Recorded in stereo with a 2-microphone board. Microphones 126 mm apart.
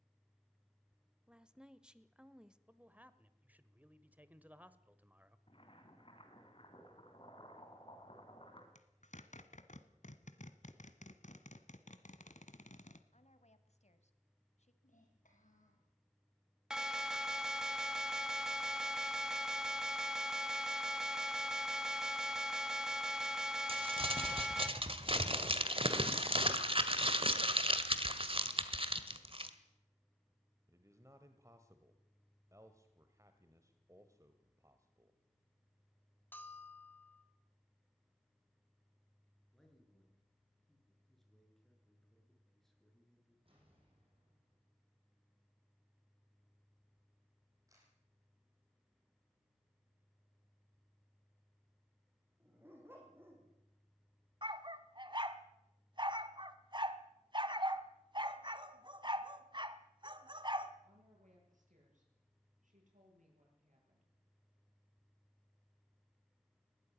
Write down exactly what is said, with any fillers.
Last night she only... What will happen if you should really be taken to the hospital tomorrow? On our way up the stairs. She... It is not impossible, else were happiness also impossible. Lighting went, keeping his way carefully toward the place where he had been. On our way up the stairs, she told me what had happened.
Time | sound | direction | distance
1.3 | a woman speaking | 5° right (ahead or behind) | 0.9 m
2.7 | a man speaking | 10° right (ahead or behind) | 1.2 m
5.5 | boiling | 45° left (ahead or behind) | 3.5 m
8.8 | a zipper | 70° left (ahead or behind) | 1.3 m
13.1 | a woman speaking | 65° left (ahead or behind) | 1.8 m
14.8 | a child speaking | 85° left | 7.5 m
16.7 | an alarm | 5° right (ahead or behind) | 1.1 m
23.7 | crumpling | 45° right (ahead or behind) | 1.6 m
30.7 | a man speaking | 25° right (ahead or behind) | 1.5 m
36.3 | a bell | 15° left (ahead or behind) | 1.9 m
39.5 | a man speaking | centre (ahead or behind) | 6 m
43.5 | an explosion | 45° right (ahead or behind) | 9.5 m
47.7 | a camera shutter | 25° right (ahead or behind) | 8.5 m
52.4 | a dog barking | 15° right (ahead or behind) | 5 m
54.4 | a dog barking | 40° right (ahead or behind) | 1.2 m
60.8 | a woman speaking | 75° right (ahead or behind) | 9.5 m